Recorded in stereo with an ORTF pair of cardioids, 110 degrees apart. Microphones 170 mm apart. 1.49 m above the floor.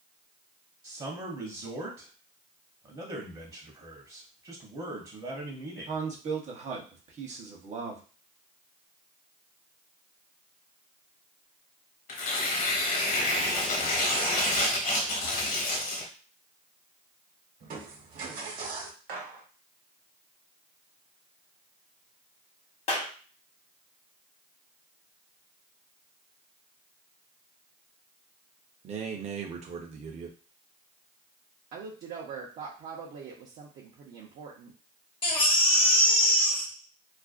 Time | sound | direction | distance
0.8 | a man speaking | 30° right | 0.8 m
5.9 | a man speaking | 45° right | 0.9 m
12.1 | tearing paper | 55° left | 1.0 m
17.6 | crushing | 55° right | 1.1 m
19.1 | a gunshot | 65° right | 0.9 m
22.9 | a clap | 40° left | 0.9 m
28.8 | a man speaking | 40° right | 0.6 m
31.7 | a woman speaking | 65° right | 0.7 m
35.2 | a baby crying | 35° left | 0.7 m